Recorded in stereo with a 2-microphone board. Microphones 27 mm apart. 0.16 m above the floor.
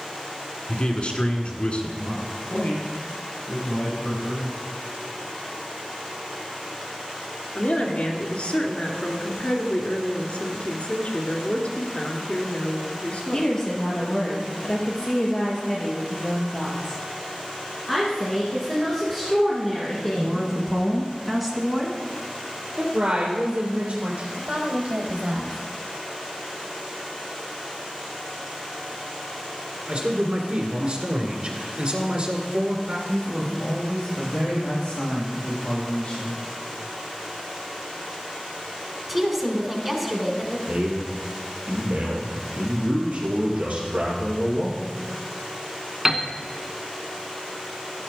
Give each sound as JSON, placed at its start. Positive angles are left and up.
{"t": 0.7, "sound": "a man speaking", "side_deg": 40, "distance_m": 1.7}
{"t": 2.0, "sound": "a man speaking", "side_deg": 60, "distance_m": 5.5}
{"t": 7.5, "sound": "a woman speaking", "side_deg": 45, "distance_m": 1.8}
{"t": 13.3, "sound": "a woman speaking", "side_deg": 15, "distance_m": 3.5}
{"t": 17.9, "sound": "a woman speaking", "side_deg": 5, "distance_m": 2.0}
{"t": 20.2, "sound": "a woman speaking", "side_deg": -5, "distance_m": 1.9}
{"t": 22.8, "sound": "a woman speaking", "side_deg": -65, "distance_m": 3.5}
{"t": 24.4, "sound": "a woman speaking", "side_deg": -65, "distance_m": 4.5}
{"t": 29.9, "sound": "a man speaking", "side_deg": -45, "distance_m": 1.9}
{"t": 33.1, "sound": "a man speaking", "side_deg": 30, "distance_m": 5.5}
{"t": 39.1, "sound": "a woman speaking", "side_deg": -10, "distance_m": 1.5}
{"t": 40.7, "sound": "a man speaking", "side_deg": -65, "distance_m": 3.5}
{"t": 46.0, "sound": "a piano", "side_deg": -25, "distance_m": 1.0}